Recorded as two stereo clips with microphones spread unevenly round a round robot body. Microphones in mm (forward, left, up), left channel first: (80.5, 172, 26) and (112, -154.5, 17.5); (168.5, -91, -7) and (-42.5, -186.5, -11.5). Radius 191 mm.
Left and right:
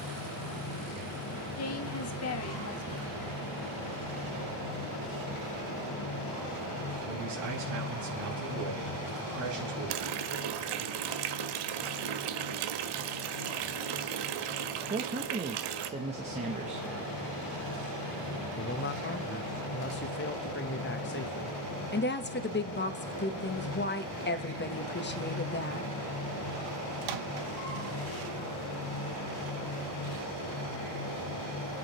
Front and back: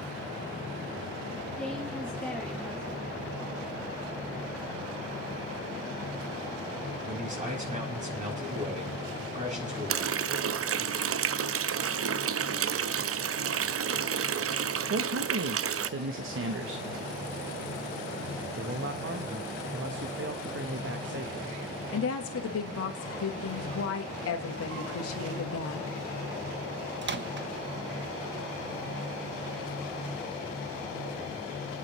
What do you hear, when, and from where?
1.6 s a woman speaking: 110° left, 1.0 m
7.0 s a man speaking: 100° right, 5.5 m
9.9 s a running tap: 120° right, 0.5 m
14.9 s a man speaking: 150° right, 0.7 m
18.6 s a man speaking: 155° left, 0.5 m
21.9 s a woman speaking: 40° left, 1.2 m
27.0 s a microwave: 110° right, 0.9 m